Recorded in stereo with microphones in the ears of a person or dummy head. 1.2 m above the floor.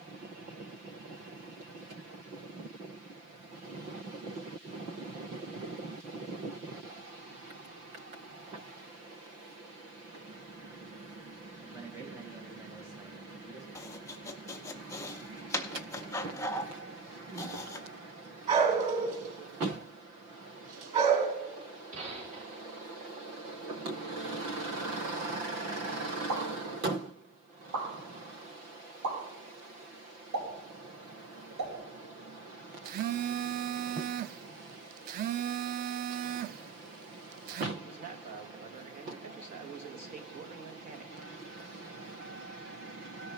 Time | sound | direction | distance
11.6 | a man speaking | 20° right (ahead or behind) | 1.4 m
13.8 | chopping | 10° left (ahead or behind) | 0.6 m
18.5 | a dog barking | 40° right (ahead or behind) | 3 m
21.9 | a gunshot | 85° right | 4.5 m
26.3 | a pop | 70° right (ahead or behind) | 7 m
32.9 | a phone buzzing | 50° right (ahead or behind) | 0.5 m
37.8 | a man speaking | 50° right (ahead or behind) | 1.4 m